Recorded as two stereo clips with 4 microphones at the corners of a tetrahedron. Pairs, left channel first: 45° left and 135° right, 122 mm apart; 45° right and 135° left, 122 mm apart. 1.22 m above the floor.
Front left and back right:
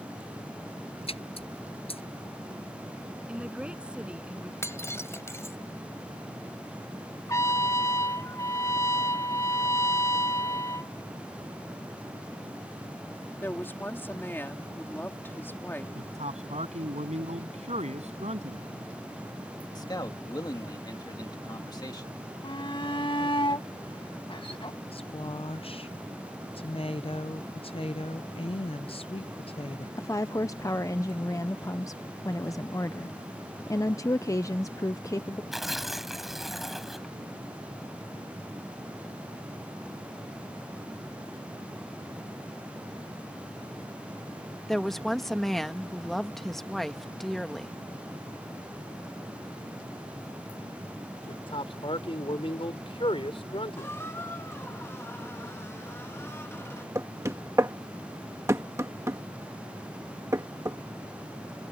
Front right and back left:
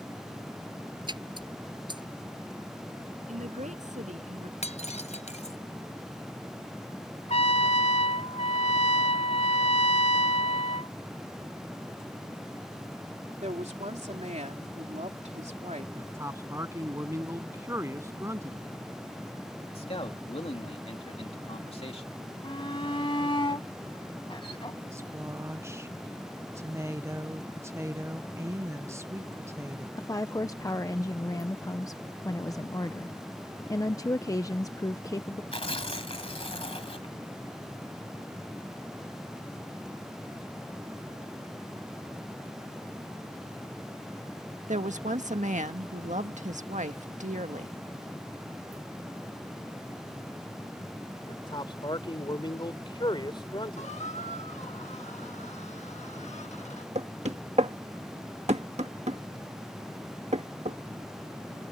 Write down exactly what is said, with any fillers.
In the great city in which there was once a man who loved his wife. Top barking Womingle, curious, grunted. Scout willingly entered into conversation. Squash, tomato, potato, and sweet potato. A five-horsepower engine ran the pumps when it was in order, and on two occasions proved capable. There was once a man who loved his wife dearly. Top's barking, Womingle, curious, grunted.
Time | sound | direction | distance
1.1 | a splash | 85° left | ?
3.3 | a woman speaking | 145° left | ?
4.6 | breaking glass | 25° right | ?
7.3 | a trumpet | 20° right | ?
13.4 | a woman speaking | 120° left | ?
15.9 | a man speaking | 155° right | ?
19.8 | a man speaking | 10° right | ?
22.4 | a shout | straight ahead | ?
24.9 | a woman speaking | 75° left | ?
30.0 | a woman speaking | 5° right | ?
35.5 | tearing paper | 45° right | ?
44.7 | a woman speaking | 135° left | ?
51.3 | a man speaking | 5° left | ?
53.8 | a squeak | 25° right | ?
57.0 | knocking | 160° left | ?